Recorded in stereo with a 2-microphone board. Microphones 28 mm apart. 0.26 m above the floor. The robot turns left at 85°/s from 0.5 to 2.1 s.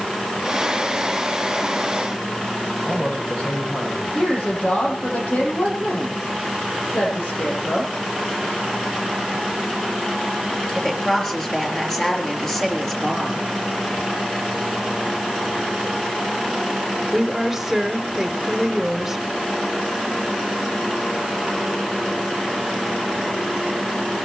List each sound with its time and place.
2.8 s a man speaking: 40° left (ahead or behind), 6.5 m
4.2 s a woman speaking: 55° left (ahead or behind), 8.5 m
10.8 s a woman speaking: 15° left (ahead or behind), 4 m
17.1 s a woman speaking: 5° right (ahead or behind), 3.5 m